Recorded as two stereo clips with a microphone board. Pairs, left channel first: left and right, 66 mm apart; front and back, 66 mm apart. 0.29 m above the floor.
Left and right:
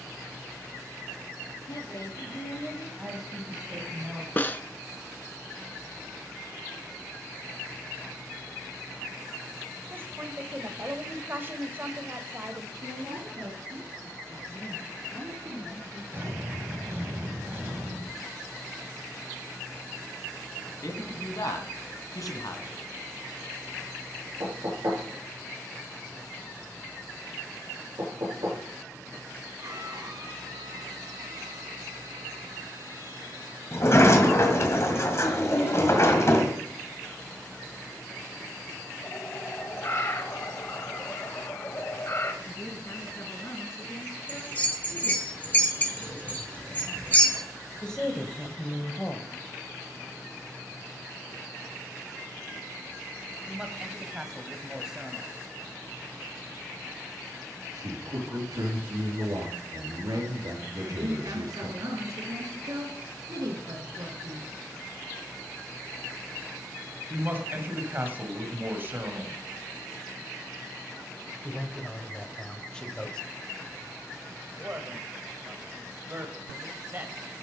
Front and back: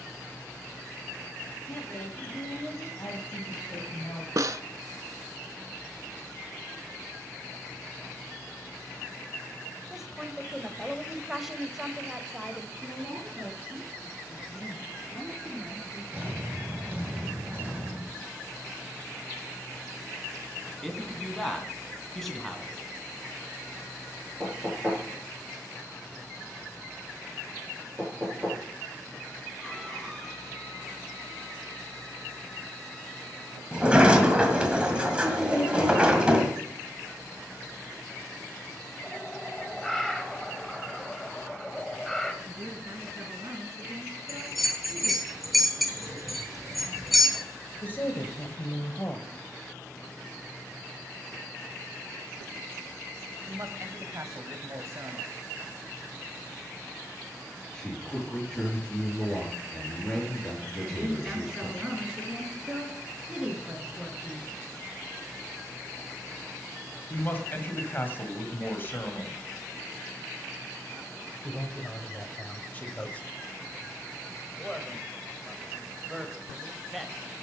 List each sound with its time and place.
1.6 s a woman speaking: 65° left, 6 m
3.0 s a woman speaking: 35° right, 2 m
4.4 s a snare drum: 150° left, 0.5 m
9.9 s a woman speaking: 100° right, 1.0 m
12.8 s a woman speaking: 115° right, 6 m
16.1 s an explosion: 125° right, 2 m
20.8 s a man speaking: 85° left, 2.5 m
24.4 s knocking: 95° right, 5 m
29.6 s a violin: 80° right, 3 m
33.7 s a sliding door: 110° left, 1.8 m
39.0 s a bird: 85° left, 1.2 m
42.4 s a woman speaking: 140° left, 3 m
44.3 s a bell: 90° left, 1.6 m
47.8 s a woman speaking: 20° left, 1.0 m
53.5 s a man speaking: 170° right, 1.3 m
57.7 s a man speaking: 80° right, 5 m
60.8 s a woman speaking: 105° right, 3.5 m
67.1 s a man speaking: 45° right, 2.0 m
71.4 s a man speaking: 30° left, 1.1 m
74.6 s a man speaking: 95° right, 1.1 m